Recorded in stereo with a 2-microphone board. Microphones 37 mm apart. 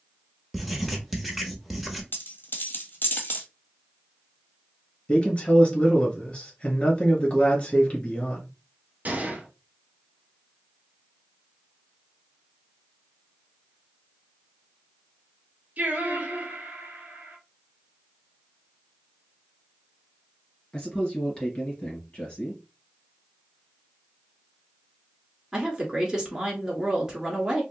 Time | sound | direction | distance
0.5 | writing | 5° right (ahead or behind) | 0.8 m
2.1 | a dropped coin | 55° left (ahead or behind) | 0.8 m
5.1 | a man speaking | 30° left (ahead or behind) | 1.2 m
9.1 | a gunshot | 45° right (ahead or behind) | 1.2 m
15.8 | singing | 50° right (ahead or behind) | 1.0 m
20.7 | a man speaking | 25° left (ahead or behind) | 1.9 m
25.5 | a woman speaking | 20° right (ahead or behind) | 1.3 m